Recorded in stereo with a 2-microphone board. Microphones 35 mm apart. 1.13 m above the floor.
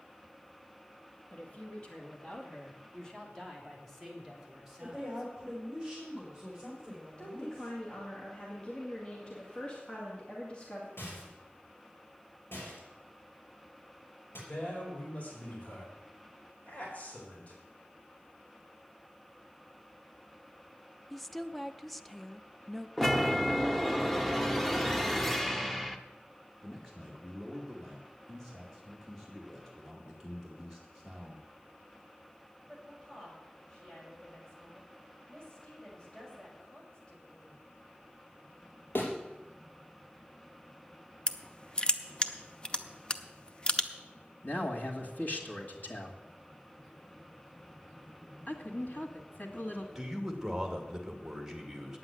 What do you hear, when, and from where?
1.3 s a woman speaking: 35° left (ahead or behind), 2.5 m; by 5.3 s 10° right (ahead or behind), 4 m
4.8 s a woman speaking: 5° right (ahead or behind), 4.5 m
7.2 s a woman speaking: 25° left (ahead or behind), 2.5 m
11.0 s a rattle: 80° left, 5.5 m
14.5 s a man speaking: 35° left (ahead or behind), 4.5 m
21.1 s a woman speaking: centre (ahead or behind), 0.6 m
23.0 s a chime: 10° left (ahead or behind), 0.9 m
26.6 s a man speaking: centre (ahead or behind), 2 m
32.7 s a woman speaking: 20° left (ahead or behind), 5.5 m
39.0 s a thud: 70° left (ahead or behind), 4.5 m
41.3 s crushing: 25° left (ahead or behind), 0.7 m
44.4 s a man speaking: 60° left (ahead or behind), 1.8 m
48.5 s a woman speaking: 55° left (ahead or behind), 1.8 m
50.0 s a man speaking: 10° right (ahead or behind), 2 m